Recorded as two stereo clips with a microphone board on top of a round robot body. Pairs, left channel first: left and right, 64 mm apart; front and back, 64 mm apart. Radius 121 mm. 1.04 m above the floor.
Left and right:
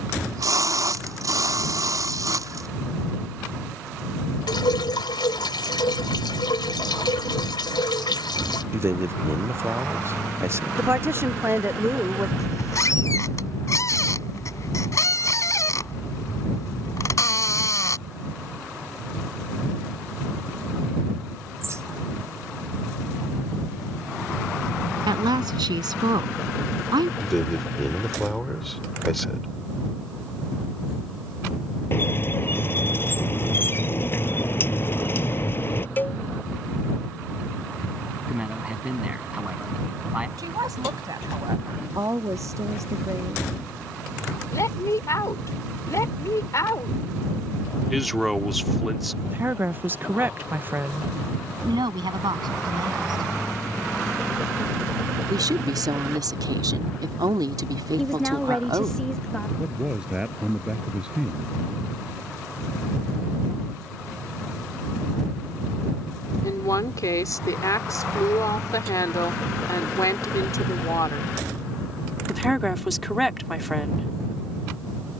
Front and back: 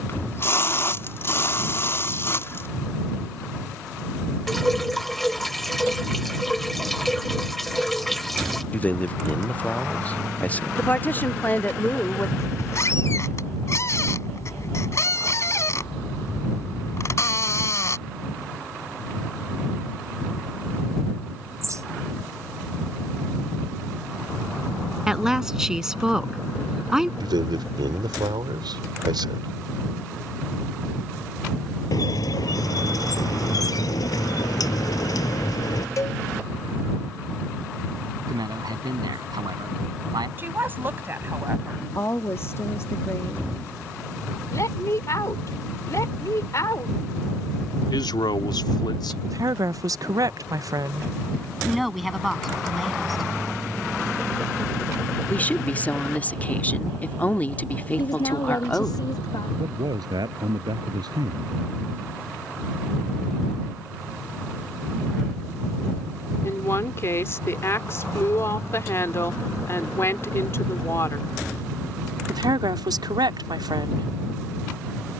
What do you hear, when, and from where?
0.1 s a splash: 55° right
4.5 s dripping: 90° left
8.7 s a man speaking: 60° right
10.8 s a woman speaking: 55° right
12.4 s a squeak: 50° left
21.6 s a bird: 140° right
25.1 s a woman speaking: 100° right
27.2 s a man speaking: straight behind
31.9 s a squeak: 35° left
36.0 s a cowbell: 30° left
38.3 s a man speaking: 165° right
40.4 s a woman speaking: 120° right
42.0 s a woman speaking: 50° right
44.5 s a woman speaking: 45° left
47.9 s a man speaking: straight ahead
49.2 s a woman speaking: 150° right
51.6 s a woman speaking: 90° right
55.3 s a woman speaking: 65° right
58.0 s a woman speaking: 10° left
59.6 s a man speaking: 170° right
66.4 s a woman speaking: 55° left
72.3 s a woman speaking: straight behind